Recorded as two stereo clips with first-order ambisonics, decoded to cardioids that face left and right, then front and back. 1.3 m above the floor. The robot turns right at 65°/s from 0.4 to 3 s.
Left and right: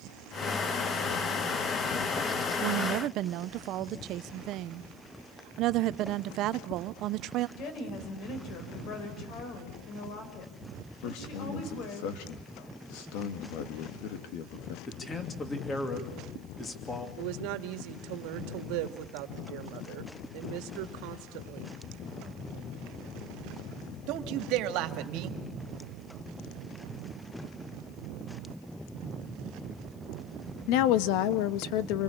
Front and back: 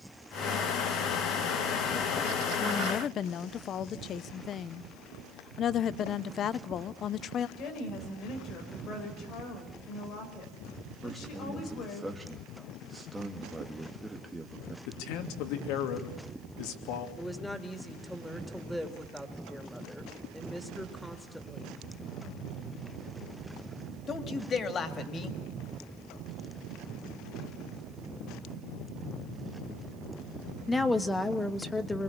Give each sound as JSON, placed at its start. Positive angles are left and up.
{"t": 2.6, "sound": "a woman speaking", "azimuth_deg": -80, "distance_m": 0.7}
{"t": 7.6, "sound": "a woman speaking", "azimuth_deg": 50, "distance_m": 5.5}
{"t": 11.0, "sound": "a man speaking", "azimuth_deg": 95, "distance_m": 2.5}
{"t": 14.9, "sound": "a man speaking", "azimuth_deg": 20, "distance_m": 2.5}
{"t": 17.2, "sound": "a woman speaking", "azimuth_deg": -85, "distance_m": 1.8}
{"t": 24.1, "sound": "a man speaking", "azimuth_deg": -65, "distance_m": 1.9}
{"t": 30.7, "sound": "a woman speaking", "azimuth_deg": 80, "distance_m": 1.3}